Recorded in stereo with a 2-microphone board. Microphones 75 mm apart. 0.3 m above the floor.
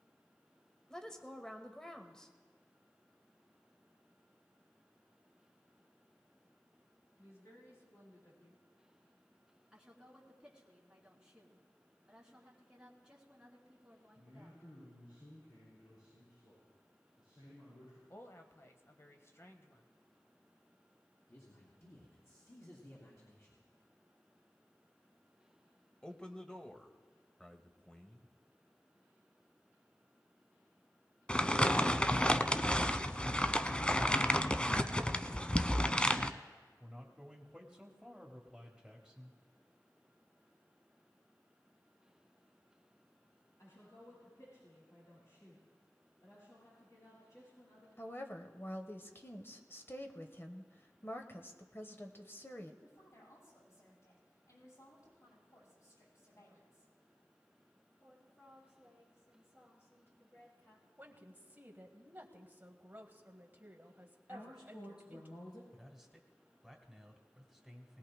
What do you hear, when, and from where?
0.9 s a woman speaking: 10° left (ahead or behind), 1.1 m
7.2 s a woman speaking: 40° left (ahead or behind), 5 m
9.7 s a woman speaking: 10° right (ahead or behind), 3.5 m
14.2 s a man speaking: 70° left (ahead or behind), 8 m
18.1 s a woman speaking: 35° left (ahead or behind), 1.2 m
21.3 s a man speaking: 45° left (ahead or behind), 3 m
26.0 s a man speaking: 10° left (ahead or behind), 1.0 m
31.3 s crumpling: 15° left (ahead or behind), 0.5 m
36.8 s a man speaking: centre (ahead or behind), 1.3 m
43.6 s a woman speaking: 45° left (ahead or behind), 6.5 m
48.0 s a woman speaking: 30° left (ahead or behind), 1.0 m
52.8 s a woman speaking: 55° left (ahead or behind), 8 m
58.0 s a woman speaking: 30° left (ahead or behind), 6.5 m
61.0 s a woman speaking: 25° right (ahead or behind), 1.5 m
64.3 s a woman speaking: 75° left (ahead or behind), 4 m
65.7 s a man speaking: 5° left (ahead or behind), 1.6 m